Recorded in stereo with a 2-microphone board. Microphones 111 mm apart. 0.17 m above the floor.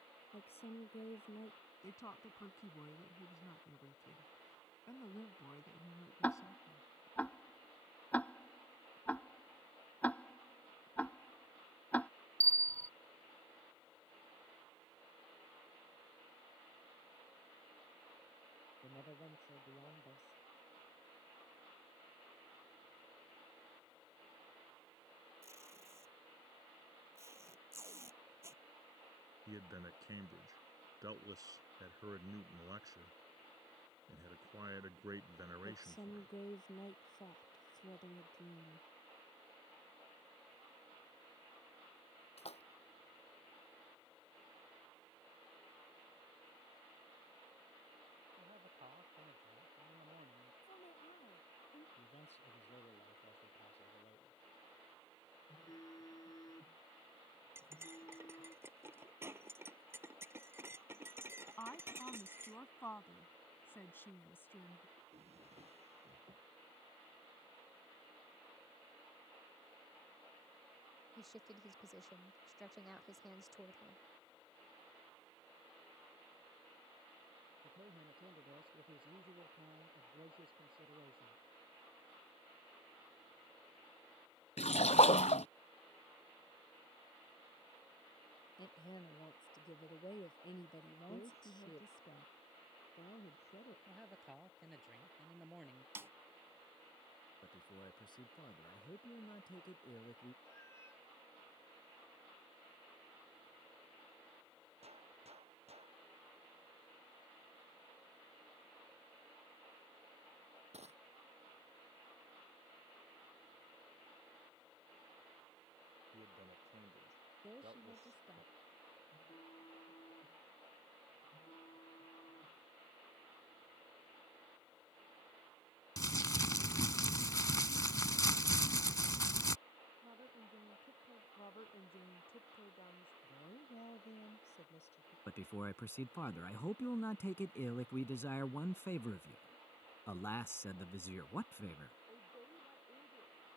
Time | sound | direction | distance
0.3 | a woman speaking | 65° left (ahead or behind) | ?
1.8 | a woman speaking | 30° left (ahead or behind) | ?
6.2 | ticking | 15° left (ahead or behind) | ?
12.4 | a bell | 15° left (ahead or behind) | ?
18.8 | a woman speaking | 25° left (ahead or behind) | ?
25.4 | tape being pulled | 25° right (ahead or behind) | ?
29.5 | a man speaking | 35° right (ahead or behind) | ?
35.6 | a woman speaking | 40° left (ahead or behind) | ?
42.4 | a splash | 70° left (ahead or behind) | ?
48.4 | a man speaking | 85° right | ?
50.6 | a woman speaking | 75° left (ahead or behind) | ?
52.0 | a man speaking | 70° left (ahead or behind) | ?
55.5 | a phone buzzing | 40° left (ahead or behind) | ?
57.5 | cutlery clinking | 20° right (ahead or behind) | ?
61.6 | a woman speaking | 20° left (ahead or behind) | ?
65.0 | a drawer | 75° right (ahead or behind) | ?
71.2 | a woman speaking | centre (ahead or behind) | ?
77.6 | a man speaking | 50° right (ahead or behind) | ?
84.6 | a splash | 85° left | ?
88.6 | a woman speaking | 40° left (ahead or behind) | ?
91.1 | a woman speaking | 75° left (ahead or behind) | ?
93.9 | a man speaking | centre (ahead or behind) | ?
96.0 | a snare drum | 20° right (ahead or behind) | ?
97.4 | a man speaking | 45° left (ahead or behind) | ?
100.4 | a cat meowing | 25° left (ahead or behind) | ?
104.8 | a gunshot | 70° right (ahead or behind) | ?
110.7 | crushing | 80° right | ?
116.1 | a man speaking | 80° right | ?
117.4 | a woman speaking | 10° right (ahead or behind) | ?
119.1 | a phone buzzing | 55° left (ahead or behind) | ?
126.0 | crumpling | 30° left (ahead or behind) | ?
130.0 | a woman speaking | 45° right (ahead or behind) | ?
131.4 | a woman speaking | 55° left (ahead or behind) | ?
133.2 | a woman speaking | 75° left (ahead or behind) | ?
135.3 | a man speaking | 20° left (ahead or behind) | ?
142.1 | a woman speaking | 20° right (ahead or behind) | ?